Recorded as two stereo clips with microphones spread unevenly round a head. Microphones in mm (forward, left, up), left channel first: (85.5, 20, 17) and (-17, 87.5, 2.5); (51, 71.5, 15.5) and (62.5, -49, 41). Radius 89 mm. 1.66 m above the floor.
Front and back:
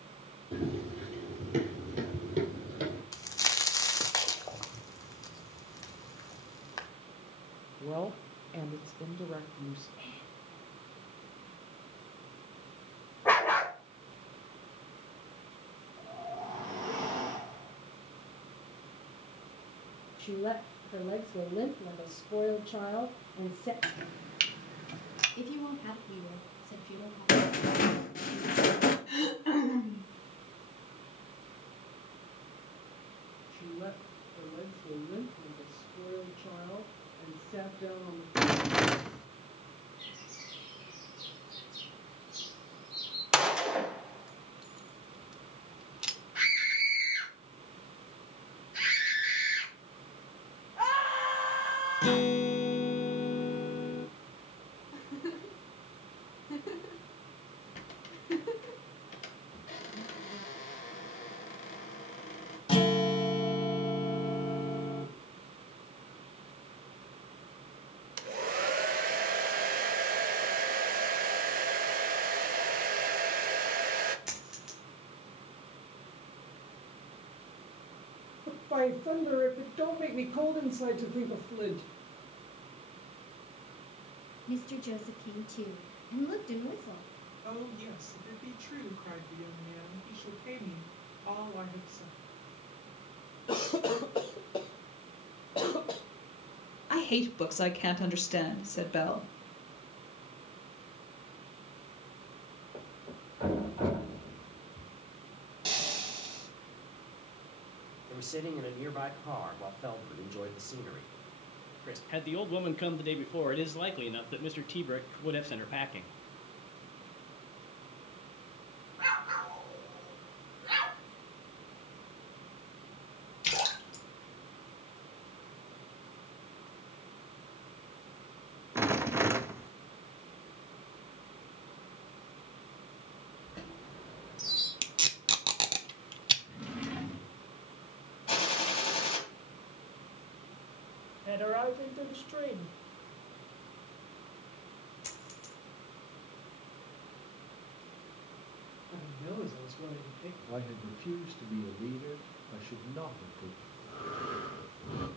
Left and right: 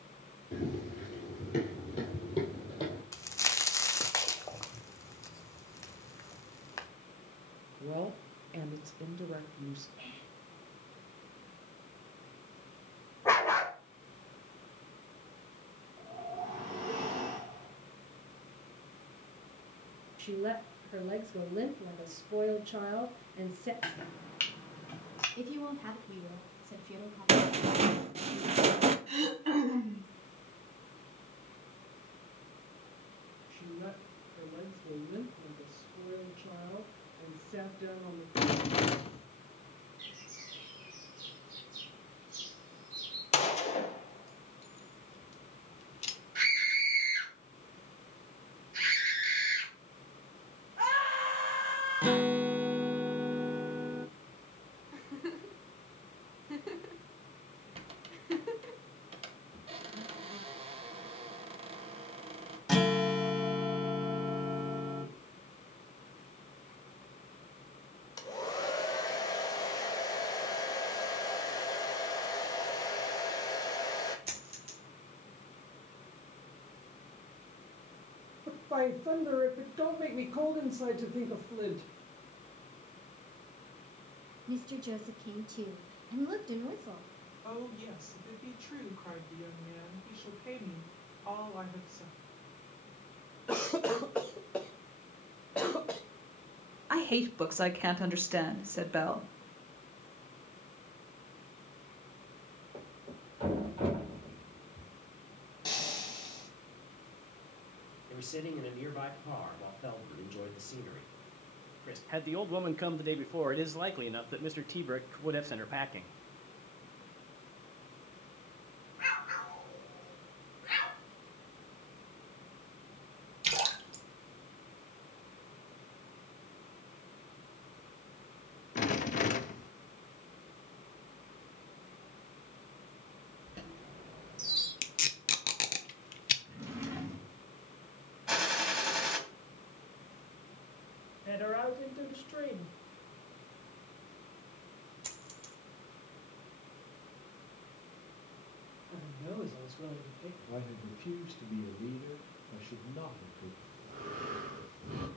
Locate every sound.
0.5 s running footsteps: 120° left, 2 m; by 3.0 s 170° left, 3 m
3.1 s a crack: 30° left, 1.4 m
7.8 s a woman speaking: 130° right, 0.9 m
10.0 s whispering: 125° right, 4 m
13.2 s a dog barking: 20° left, 1.7 m
16.0 s a whoosh: 145° right, 2.5 m
20.2 s a woman speaking: 95° right, 1.6 m
23.8 s chopping: straight behind, 0.9 m
25.4 s a woman speaking: 15° right, 2.5 m
27.3 s a rattle: 55° right, 0.8 m
29.1 s throat clearing: 75° right, 1.8 m
33.5 s a woman speaking: 125° right, 3.5 m
38.4 s a rattle: 55° left, 0.6 m
40.0 s a bird: 120° right, 4 m
43.3 s a gunshot: 60° left, 1.4 m
46.4 s a scream: 130° right, 4 m
52.0 s a guitar: 5° right, 0.8 m
54.9 s a giggle: 25° right, 1.4 m
57.8 s a squeak: 60° right, 1.2 m
62.7 s a guitar: 5° right, 3 m
68.2 s a hair dryer: 165° left, 0.7 m
74.3 s a dropped coin: 125° right, 1.8 m
78.5 s a woman speaking: 155° right, 1.6 m
84.5 s a woman speaking: 35° right, 2 m
87.4 s a woman speaking: 165° right, 3.5 m
93.5 s a cough: 15° left, 1.4 m
96.9 s a woman speaking: 15° right, 1.4 m
102.7 s a thud: 145° right, 3 m
105.7 s frying: 160° left, 1.7 m
108.1 s a man speaking: 75° left, 2.5 m
112.1 s a man speaking: 25° right, 0.9 m
119.0 s an explosion: 95° left, 1.4 m
123.4 s a splash: 70° right, 1.6 m
128.8 s a rattle: 75° left, 0.7 m
133.5 s a chime: 125° right, 3.5 m
134.8 s tape being pulled: 95° left, 1.0 m
136.4 s a drawer: 130° right, 1.0 m
138.3 s a gunshot: 5° right, 3 m
141.2 s a woman speaking: 115° left, 1.9 m
145.0 s a dropped coin: 50° right, 2.5 m
148.9 s a woman speaking: 150° right, 3.5 m
150.4 s a man speaking: 75° left, 1.8 m
153.6 s breathing: 90° right, 2.5 m